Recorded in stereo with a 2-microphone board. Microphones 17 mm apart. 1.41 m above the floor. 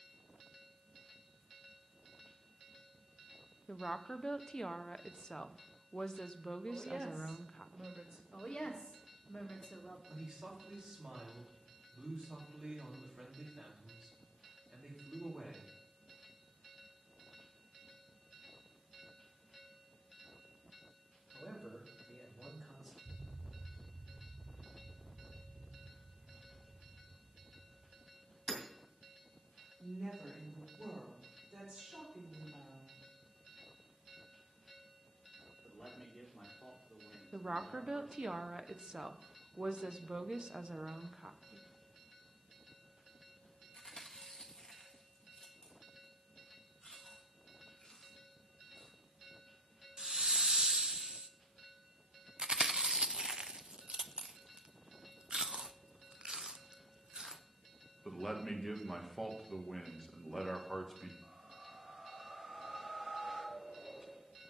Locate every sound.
3.7 s a woman speaking: 40° left (ahead or behind), 0.8 m
6.7 s a woman speaking: 60° right (ahead or behind), 2 m
8.3 s a woman speaking: 90° left, 1.9 m
10.1 s a man speaking: 70° right (ahead or behind), 3.5 m
21.3 s a man speaking: 30° right (ahead or behind), 2.5 m
23.1 s an explosion: 70° right (ahead or behind), 2.5 m
28.5 s hammering: 20° left (ahead or behind), 2.5 m
29.8 s a woman speaking: 45° right (ahead or behind), 5 m
35.6 s a man speaking: 80° left, 2 m
37.3 s a woman speaking: 75° right (ahead or behind), 0.8 m
43.7 s chewing: 80° left, 1.7 m
50.0 s a hiss: 75° right (ahead or behind), 0.6 m
52.4 s chewing: 80° right, 0.6 m
58.0 s a man speaking: 35° left (ahead or behind), 1.9 m
61.2 s a whoosh: 45° right (ahead or behind), 3.5 m